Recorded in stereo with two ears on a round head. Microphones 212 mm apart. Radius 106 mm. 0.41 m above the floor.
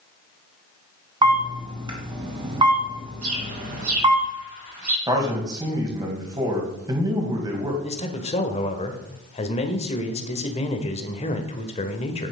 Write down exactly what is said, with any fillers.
Tarzan had seen these men before and knew who they were. This type of cell, however, has many serious disadvantages inherent to its very nature.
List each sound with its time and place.
1.2 s a camera shutter: 20° right (ahead or behind), 3 m
3.2 s a bird: 40° right (ahead or behind), 6 m
5.1 s a man speaking: 15° right (ahead or behind), 3 m
7.8 s a man speaking: 30° left (ahead or behind), 1.5 m